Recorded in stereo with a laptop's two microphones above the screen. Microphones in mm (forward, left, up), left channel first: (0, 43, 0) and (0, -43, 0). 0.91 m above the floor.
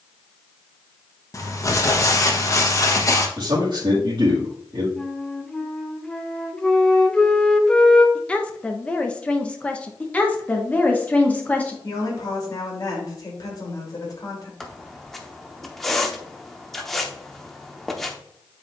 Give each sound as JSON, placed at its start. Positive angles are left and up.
{"t": 1.3, "sound": "crumpling", "side_deg": 40, "distance_m": 0.9}
{"t": 3.4, "sound": "a man speaking", "side_deg": -70, "distance_m": 2.0}
{"t": 5.0, "sound": "a flute", "side_deg": 10, "distance_m": 1.0}
{"t": 8.2, "sound": "a woman speaking", "side_deg": 15, "distance_m": 0.9}
{"t": 10.0, "sound": "a woman speaking", "side_deg": 20, "distance_m": 1.4}
{"t": 11.8, "sound": "a woman speaking", "side_deg": 50, "distance_m": 3.0}
{"t": 14.6, "sound": "a squeak", "side_deg": 5, "distance_m": 0.6}